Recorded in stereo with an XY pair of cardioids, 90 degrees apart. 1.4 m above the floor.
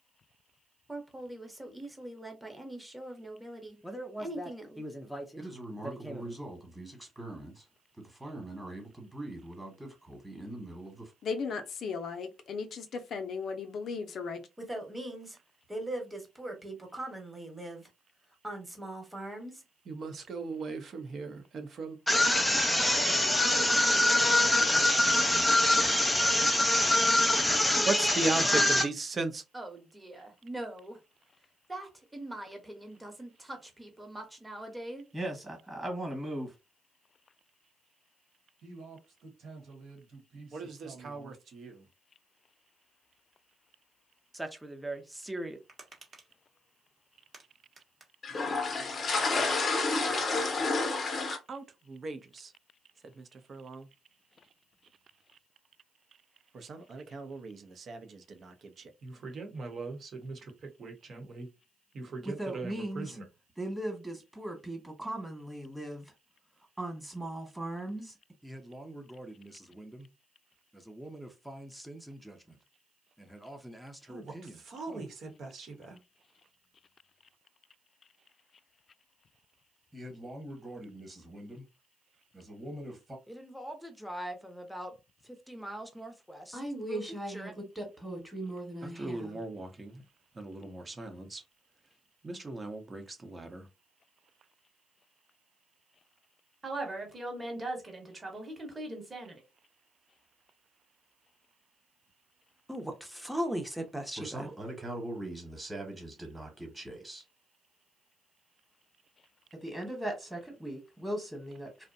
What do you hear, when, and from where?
0.9 s a woman speaking: 5° right, 0.9 m
3.8 s a man speaking: 5° left, 0.6 m
5.4 s a man speaking: 10° right, 1.4 m
11.2 s a woman speaking: 65° left, 0.5 m
14.6 s a woman speaking: 5° right, 1.1 m
19.9 s a woman speaking: 55° right, 0.7 m
22.1 s a scream: 20° left, 0.9 m
27.9 s a man speaking: 30° right, 0.5 m
29.5 s a woman speaking: 10° right, 1.0 m
35.1 s a man speaking: 10° right, 1.3 m
38.6 s a man speaking: 65° right, 1.2 m
40.5 s a man speaking: 60° right, 0.8 m
44.3 s a woman speaking: straight ahead, 0.6 m
45.7 s tapping: 30° right, 0.9 m
48.2 s a toilet flushing: 50° left, 0.6 m
51.5 s a woman speaking: 40° right, 0.5 m
56.5 s a man speaking: 50° right, 0.6 m
59.0 s a man speaking: 45° right, 0.9 m
62.2 s a woman speaking: 10° right, 1.4 m
68.4 s a man speaking: straight ahead, 0.6 m
74.1 s a woman speaking: 65° right, 1.0 m
79.9 s a man speaking: 15° right, 1.2 m
83.3 s a woman speaking: 5° left, 0.7 m
86.5 s a woman speaking: 5° right, 1.3 m
88.8 s a man speaking: 20° right, 0.7 m
96.6 s a woman speaking: 20° right, 1.2 m
102.7 s a woman speaking: 5° left, 0.7 m
104.2 s a man speaking: 10° right, 1.4 m
109.5 s a woman speaking: 10° right, 1.3 m